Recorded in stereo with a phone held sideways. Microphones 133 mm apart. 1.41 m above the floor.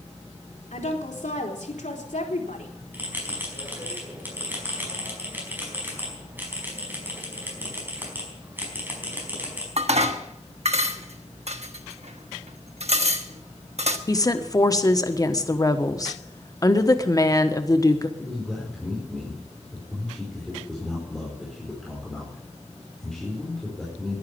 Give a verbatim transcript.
And Uncle Silas, he trusts everybody. He sent forces against the rebels, under the command of the Duke of... She was glad to meet me, but when she did, it was not love that she would talk about, and she wouldn't have let me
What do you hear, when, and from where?
0.7 s a woman speaking: 80° left, 3.5 m
2.9 s a bell: 15° right (ahead or behind), 5 m
9.8 s dishes clattering: 60° right (ahead or behind), 1.3 m
14.1 s a woman speaking: 30° left (ahead or behind), 1.3 m
18.2 s a man speaking: 5° left (ahead or behind), 4.5 m